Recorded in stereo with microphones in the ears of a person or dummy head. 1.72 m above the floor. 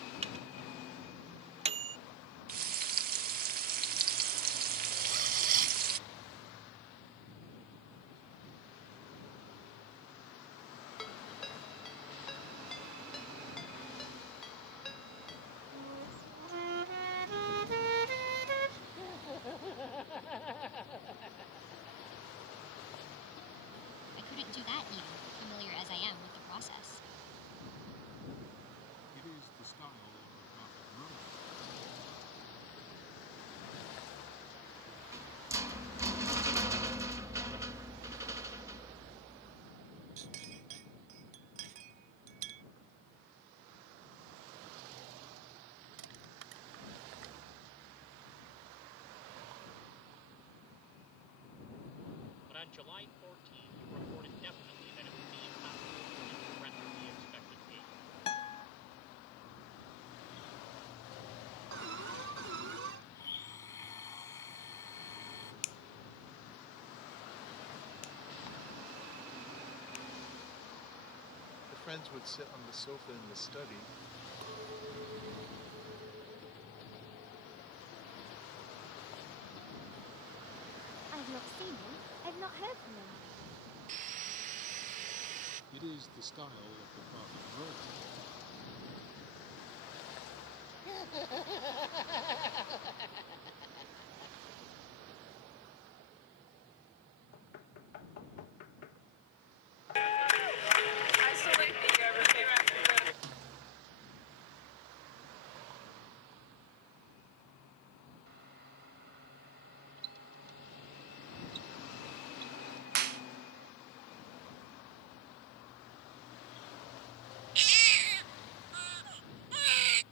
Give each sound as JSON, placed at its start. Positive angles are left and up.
{"t": 0.2, "sound": "a microwave", "side_deg": -30}
{"t": 2.5, "sound": "frying", "side_deg": -45}
{"t": 5.0, "sound": "a zipper", "side_deg": -50}
{"t": 11.0, "sound": "a ringtone", "side_deg": 0}
{"t": 15.7, "sound": "a flute", "side_deg": -55}
{"t": 19.0, "sound": "laughter", "side_deg": 5}
{"t": 24.2, "sound": "a woman speaking", "side_deg": 35}
{"t": 29.1, "sound": "a man speaking", "side_deg": 10}
{"t": 35.0, "sound": "a rattle", "side_deg": -15}
{"t": 40.2, "sound": "a clink", "side_deg": -30}
{"t": 46.0, "sound": "crushing", "side_deg": -70}
{"t": 52.5, "sound": "a man speaking", "side_deg": 5}
{"t": 58.3, "sound": "a guitar", "side_deg": 25}
{"t": 61.7, "sound": "an alarm", "side_deg": -65}
{"t": 63.1, "sound": "a blender", "side_deg": 15}
{"t": 65.6, "sound": "a finger snap", "side_deg": 35}
{"t": 71.7, "sound": "a man speaking", "side_deg": 5}
{"t": 74.4, "sound": "a clink", "side_deg": -40}
{"t": 81.1, "sound": "a woman speaking", "side_deg": -15}
{"t": 83.9, "sound": "sawing", "side_deg": -40}
{"t": 85.7, "sound": "a man speaking", "side_deg": -25}
{"t": 90.8, "sound": "laughter", "side_deg": 20}
{"t": 97.3, "sound": "knocking", "side_deg": 50}
{"t": 100.0, "sound": "a clap", "side_deg": 35}
{"t": 103.2, "sound": "a snare drum", "side_deg": -70}
{"t": 108.3, "sound": "a doorbell", "side_deg": -55}
{"t": 113.0, "sound": "a clap", "side_deg": -50}
{"t": 117.5, "sound": "a baby crying", "side_deg": -30}